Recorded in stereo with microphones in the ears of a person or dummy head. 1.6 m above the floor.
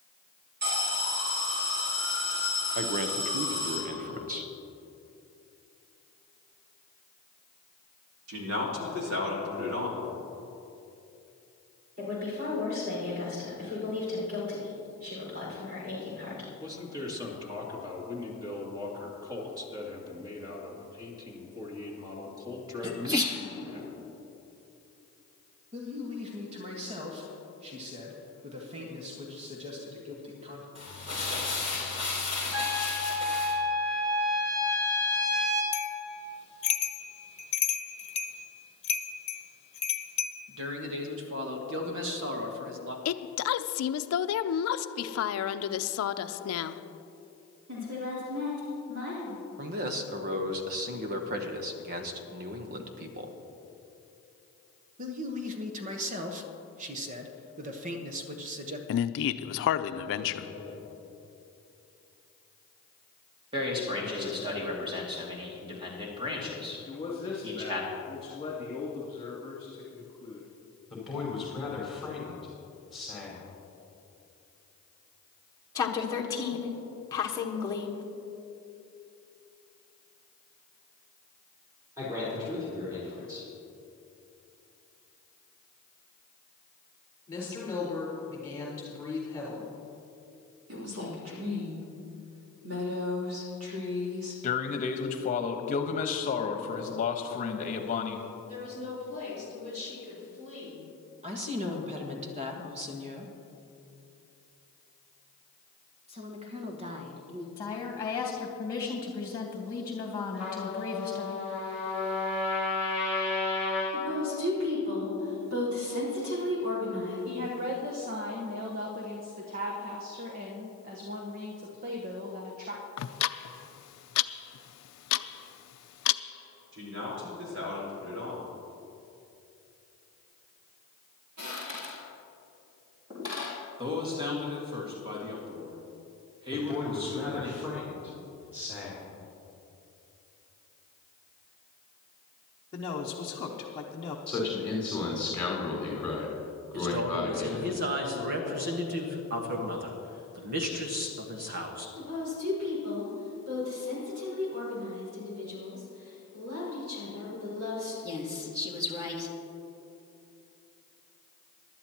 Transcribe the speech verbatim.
I grant the truth of your inference. She now took this out and put it on. It would be far worse, Lady Augusta, if we believed him guilty, she replied from her aching heart. Wasn't there some talk about Whitney Bell Walker Colts that had been made out of eighteen forty-eight model Colt drivers? Will you leave me to myself? She said, with a faintness which suggested a guilty conscience. During the days which followed, Gilgamesh sorrowed for his love. It does seem as though there must be fire under this sawdust now. Since we last met, mine. From this arose a singular prejudice against New England people. Will you leave me to myself? She said, with a faintness which suggested... And indeed, it was hardly an adventure. Various branches of study represent so many independent branches. It was this Each had which led the old observers to conclude. The boy was rather frightened, sang. Chapter thirteen, Passing Gleam. I grant the truth of your inference. Mister Milburn began to breathe heavily. It was like a dream. Meadows, trees. During the days which followed, Gilgamesh sorrowed for his lost friend Eabani. There is no place to which she could flee. I see no impediment to that, Monseigneur. So when the colonel died, in Sire, I asked for permission to present the Legion of Honor to the bravest of you. Those two people, both sensitively organized. He had read the sign nailed up against the Tadcaster Inn, as one reads a playbill that attracts. She now took this out and put it on. Though astounded at first by the uproar, Hayward was rather frightened, sang. The nose was hooked like the nose. Such an insolent scoundrel, he cried. His was in his eyes the representative of her mother, the mistress of his house. Suppose two people, both sensitively organized individuals, loved each other with a love. Yes, she was right.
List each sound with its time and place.
0.6 s an alarm: 55° right (ahead or behind), 4 m
2.8 s a man speaking: 40° right (ahead or behind), 0.7 m
8.3 s a man speaking: 90° right, 2.5 m
12.0 s a woman speaking: 50° right (ahead or behind), 5 m
16.6 s a man speaking: 20° right (ahead or behind), 2.5 m
22.8 s a sneeze: 20° right (ahead or behind), 2.5 m
25.7 s a man speaking: 35° right (ahead or behind), 1.5 m
30.8 s crumpling: 35° right (ahead or behind), 3.5 m
32.5 s a trumpet: 75° right (ahead or behind), 1.8 m
35.7 s a bell: 35° left (ahead or behind), 1.0 m
40.5 s a man speaking: 70° right (ahead or behind), 1.8 m
43.0 s a woman speaking: 90° left, 0.6 m
47.7 s a woman speaking: 65° right (ahead or behind), 3 m
49.6 s a man speaking: 50° right (ahead or behind), 1.0 m
55.0 s a man speaking: 40° right (ahead or behind), 1.0 m
58.9 s a man speaking: 65° left (ahead or behind), 0.6 m
63.5 s a man speaking: 25° right (ahead or behind), 2.5 m
66.9 s a man speaking: 20° left (ahead or behind), 2.5 m
70.9 s a man speaking: centre (ahead or behind), 5 m
75.8 s a woman speaking: 20° left (ahead or behind), 1.2 m
82.0 s a man speaking: 15° right (ahead or behind), 4.5 m
87.3 s a woman speaking: 15° left (ahead or behind), 4 m
90.7 s a woman speaking: 80° right, 3 m
94.4 s a man speaking: 40° left (ahead or behind), 1.2 m
98.4 s a woman speaking: 40° right (ahead or behind), 4 m
101.2 s a woman speaking: 35° right (ahead or behind), 1.8 m
106.1 s a woman speaking: 35° right (ahead or behind), 1.5 m
107.6 s a woman speaking: 20° left (ahead or behind), 2 m
110.4 s a trumpet: 5° right (ahead or behind), 5 m
113.9 s a woman speaking: 75° right (ahead or behind), 4 m
117.2 s a woman speaking: 45° right (ahead or behind), 1.1 m
123.0 s ticking: 80° left, 0.5 m
126.7 s a man speaking: 70° right (ahead or behind), 4.5 m
131.4 s footsteps: 45° right (ahead or behind), 3 m; by 133.6 s 15° right (ahead or behind), 2.5 m
133.8 s a man speaking: 25° right (ahead or behind), 2.0 m
136.5 s a man speaking: 10° right (ahead or behind), 3 m
142.7 s a man speaking: 25° left (ahead or behind), 1.0 m
144.3 s a man speaking: 10° left (ahead or behind), 5 m
146.7 s a man speaking: 55° right (ahead or behind), 1.4 m
152.0 s a woman speaking: 90° right, 5 m
158.0 s a woman speaking: 20° right (ahead or behind), 2 m